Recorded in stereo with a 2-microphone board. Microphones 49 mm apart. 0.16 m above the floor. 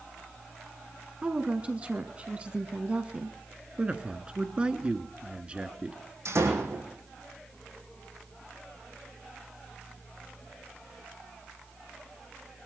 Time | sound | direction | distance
1.2 | a woman speaking | 25° right (ahead or behind) | 1.2 m
3.8 | a man speaking | 25° right (ahead or behind) | 1.5 m
6.2 | a door slam | 65° right (ahead or behind) | 5 m